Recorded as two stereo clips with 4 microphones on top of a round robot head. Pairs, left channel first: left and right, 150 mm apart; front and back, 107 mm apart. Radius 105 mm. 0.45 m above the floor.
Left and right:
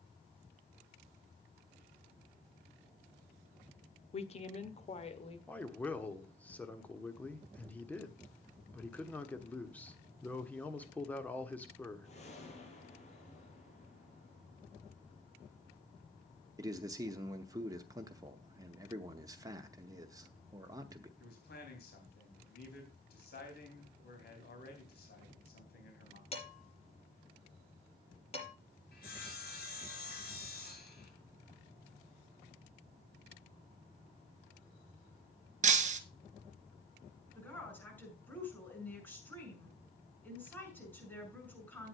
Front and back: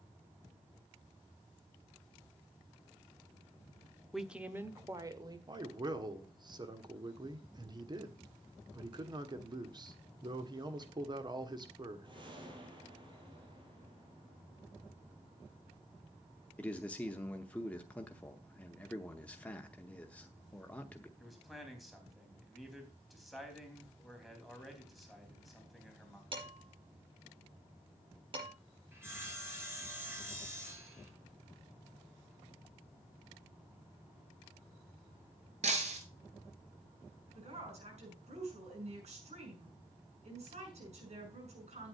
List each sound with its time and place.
4.1 s a woman speaking: 90° left, 1.2 m; by 5.4 s 135° left, 1.9 m
5.5 s a man speaking: 165° left, 1.4 m
12.0 s a whoosh: 135° left, 3 m
16.6 s a man speaking: 60° right, 0.8 m
21.2 s a man speaking: 90° left, 4 m
26.3 s dishes clattering: 140° left, 7.5 m
28.9 s sawing: 110° left, 6.5 m
35.6 s breaking glass: 125° right, 0.8 m
37.4 s a woman speaking: 165° left, 6.5 m